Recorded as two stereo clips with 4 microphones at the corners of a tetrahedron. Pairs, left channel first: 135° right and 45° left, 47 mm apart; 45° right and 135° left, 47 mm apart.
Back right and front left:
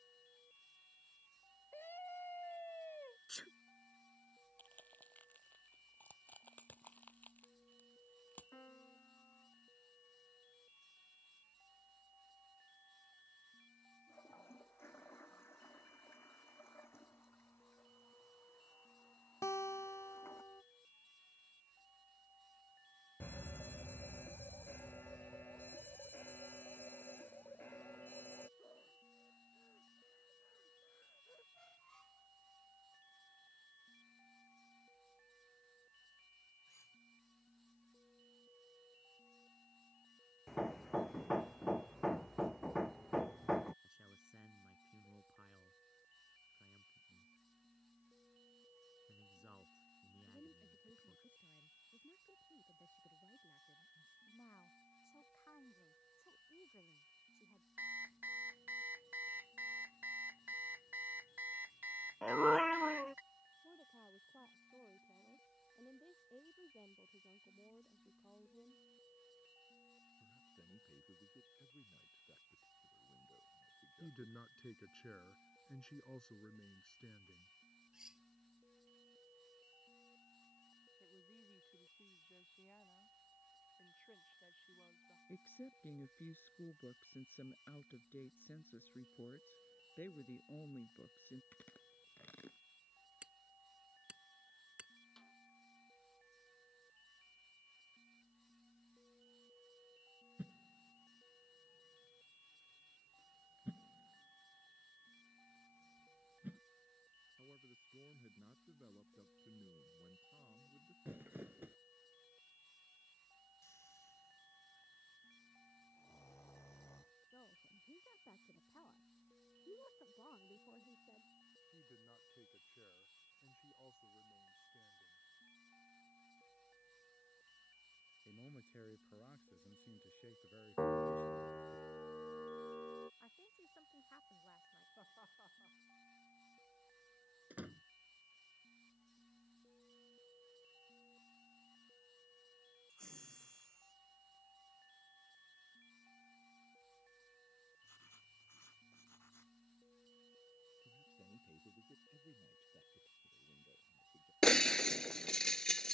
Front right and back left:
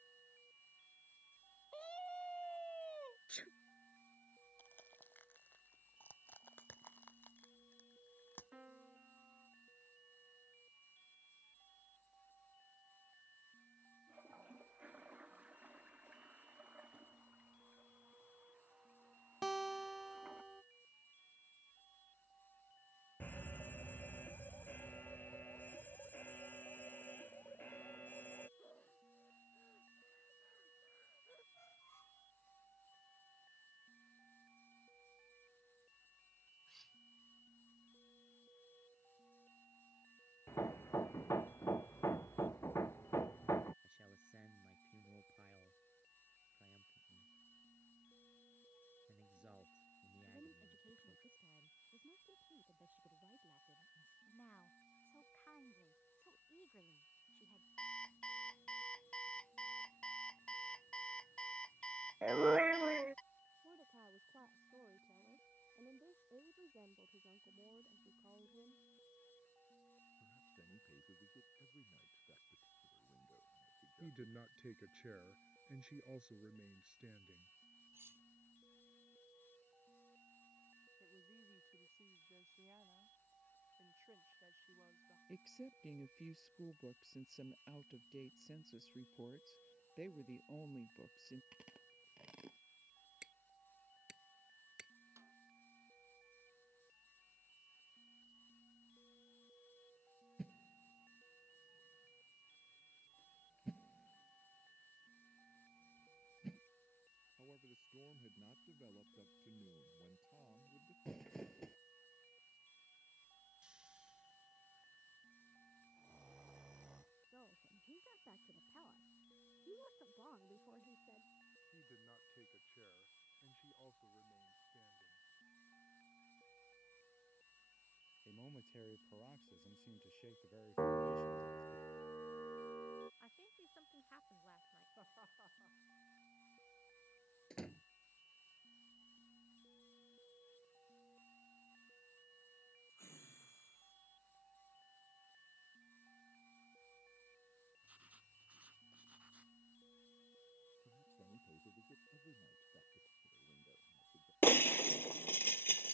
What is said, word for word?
shall ascend my funeral pile triumphantly, and exult in the agony of education at this time was not complete unless she could write Latin. Now, so kindly, so eagerly, she had... Mordecai was quite a storyteller, and in this Abe resembled his Uncle Mord, as he called him. Perhaps Danny paid her visit every night to that particular window, I suggested. He did not take a chair, and she also remained standing. It was easy to deceive Josiana, entrenched as she was. Excepting a few school books and some out-of-date census reports, they were the only books in... However, the storm had not developed up to noon when Tom would defend. So, when he got back to the palace, he wasn't long before he said... He did not take a chair, and she also remained standing. A momentary paroxysm seemed to shake the very foundation. I fancy something happened last night. Perhaps Danny paid her visit every night to that particular window, I suggested.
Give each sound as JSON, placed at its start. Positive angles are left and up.
{"t": 1.7, "sound": "a scream", "azimuth_deg": -105}
{"t": 3.3, "sound": "a sneeze", "azimuth_deg": -60}
{"t": 4.6, "sound": "crushing", "azimuth_deg": -85}
{"t": 8.5, "sound": "a piano", "azimuth_deg": -160}
{"t": 14.1, "sound": "a toilet flushing", "azimuth_deg": -160}
{"t": 19.4, "sound": "a guitar", "azimuth_deg": -135}
{"t": 23.2, "sound": "a fire alarm", "azimuth_deg": -90}
{"t": 28.6, "sound": "breathing", "azimuth_deg": -105}
{"t": 31.5, "sound": "a squeak", "azimuth_deg": -60}
{"t": 36.7, "sound": "cutlery clinking", "azimuth_deg": -130}
{"t": 40.5, "sound": "hammering", "azimuth_deg": -50}
{"t": 43.8, "sound": "a man speaking", "azimuth_deg": 100}
{"t": 50.3, "sound": "a woman speaking", "azimuth_deg": -175}
{"t": 54.3, "sound": "a woman speaking", "azimuth_deg": -110}
{"t": 57.8, "sound": "an alarm clock", "azimuth_deg": 20}
{"t": 62.2, "sound": "a dog barking", "azimuth_deg": 135}
{"t": 63.6, "sound": "a woman speaking", "azimuth_deg": 150}
{"t": 70.2, "sound": "a man speaking", "azimuth_deg": -75}
{"t": 74.0, "sound": "a man speaking", "azimuth_deg": 170}
{"t": 77.9, "sound": "cutlery clinking", "azimuth_deg": 120}
{"t": 81.0, "sound": "a woman speaking", "azimuth_deg": 155}
{"t": 85.3, "sound": "a woman speaking", "azimuth_deg": -135}
{"t": 91.5, "sound": "chewing", "azimuth_deg": -165}
{"t": 93.2, "sound": "hammering", "azimuth_deg": 80}
{"t": 95.2, "sound": "a snare drum", "azimuth_deg": 145}
{"t": 100.4, "sound": "a whoosh", "azimuth_deg": 40}
{"t": 107.4, "sound": "a man speaking", "azimuth_deg": 75}
{"t": 111.0, "sound": "crumpling", "azimuth_deg": 30}
{"t": 113.6, "sound": "snoring", "azimuth_deg": -150}
{"t": 117.3, "sound": "a woman speaking", "azimuth_deg": -125}
{"t": 121.7, "sound": "a man speaking", "azimuth_deg": -100}
{"t": 128.2, "sound": "a man speaking", "azimuth_deg": -110}
{"t": 130.8, "sound": "a piano", "azimuth_deg": -65}
{"t": 133.2, "sound": "a woman speaking", "azimuth_deg": -105}
{"t": 135.0, "sound": "laughter", "azimuth_deg": 175}
{"t": 137.5, "sound": "a door slam", "azimuth_deg": 20}
{"t": 142.9, "sound": "laughter", "azimuth_deg": -60}
{"t": 147.8, "sound": "writing", "azimuth_deg": -165}
{"t": 150.8, "sound": "a man speaking", "azimuth_deg": -20}
{"t": 154.4, "sound": "breaking glass", "azimuth_deg": -60}